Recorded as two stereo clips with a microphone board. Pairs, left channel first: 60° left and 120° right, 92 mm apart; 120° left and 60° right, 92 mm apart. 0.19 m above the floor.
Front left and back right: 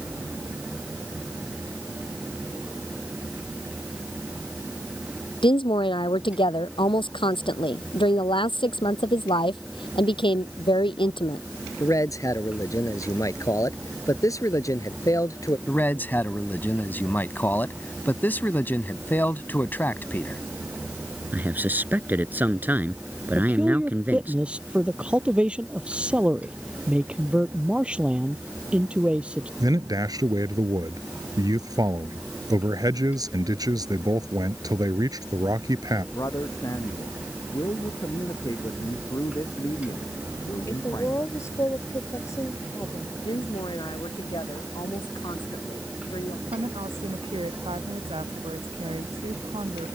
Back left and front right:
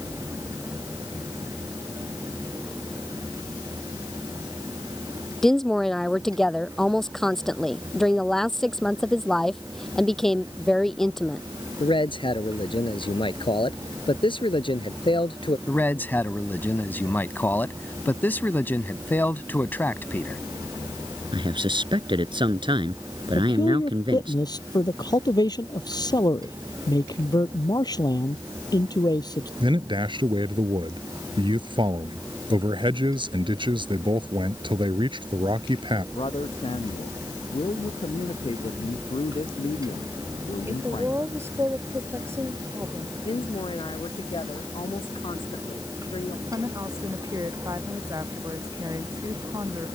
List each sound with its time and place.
5.4 s a woman speaking: 35° left
11.8 s a man speaking: 110° left
15.7 s a man speaking: 90° left
21.3 s a man speaking: 50° right
23.4 s a man speaking: 160° left
29.6 s a man speaking: 80° right
36.1 s a man speaking: 110° left
40.7 s a woman speaking: straight ahead
43.2 s a woman speaking: 95° left
46.5 s a woman speaking: 110° right